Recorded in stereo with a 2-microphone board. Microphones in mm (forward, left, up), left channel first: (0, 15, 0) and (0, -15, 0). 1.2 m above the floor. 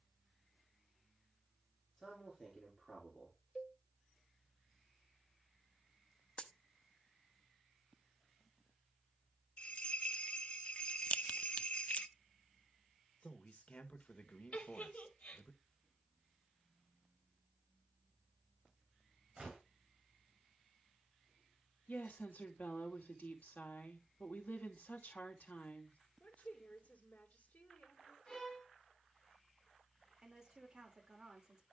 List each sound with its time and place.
2.0 s a man speaking: 5° left (ahead or behind), 3.5 m
3.5 s a cowbell: 20° left (ahead or behind), 0.6 m
6.4 s a dropped coin: 45° left (ahead or behind), 0.7 m
9.6 s a bell: 50° left (ahead or behind), 0.9 m
11.1 s a crack: 55° left (ahead or behind), 0.5 m
13.2 s a man speaking: 50° left (ahead or behind), 1.3 m
14.5 s a giggle: 65° left (ahead or behind), 2 m
19.4 s a gunshot: 35° right (ahead or behind), 6 m
21.9 s a woman speaking: 80° left, 2.5 m
26.2 s a woman speaking: 60° left (ahead or behind), 4 m
28.3 s a violin: 20° left (ahead or behind), 2 m
30.2 s a woman speaking: 25° right (ahead or behind), 3 m